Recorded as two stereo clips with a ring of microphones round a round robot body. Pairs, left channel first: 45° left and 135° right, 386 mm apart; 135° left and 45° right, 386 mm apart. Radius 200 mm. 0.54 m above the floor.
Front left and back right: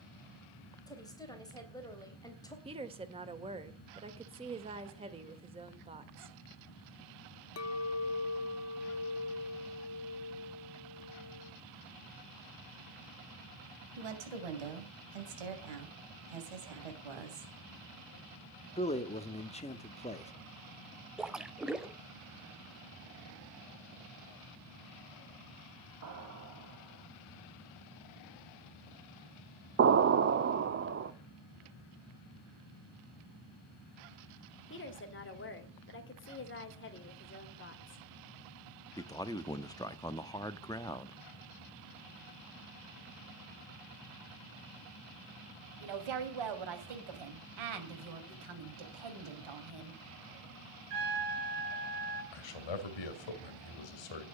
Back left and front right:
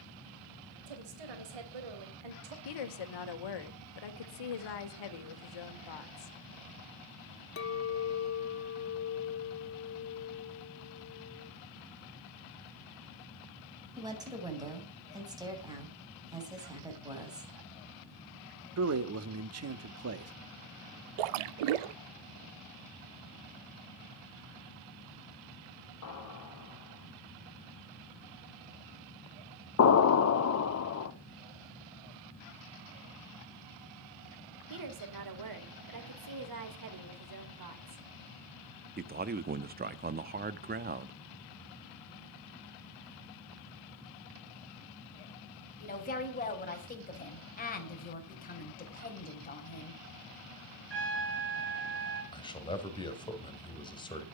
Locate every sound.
0.9 s a woman speaking: 35° right, 3 m
2.6 s a woman speaking: 150° left, 1.7 m
7.6 s a clink: 85° left, 1.0 m
14.0 s a woman speaking: 125° right, 3.5 m
18.8 s a man speaking: 20° right, 1.2 m
21.2 s a splash: 45° right, 0.6 m
26.0 s an explosion: straight behind, 4 m
29.8 s an explosion: 175° left, 1.1 m
34.7 s a woman speaking: 15° right, 3 m
39.0 s a man speaking: 20° right, 0.7 m
45.8 s a woman speaking: 155° right, 3.5 m
50.9 s a trumpet: 105° right, 9.5 m
52.3 s a man speaking: 55° left, 2.5 m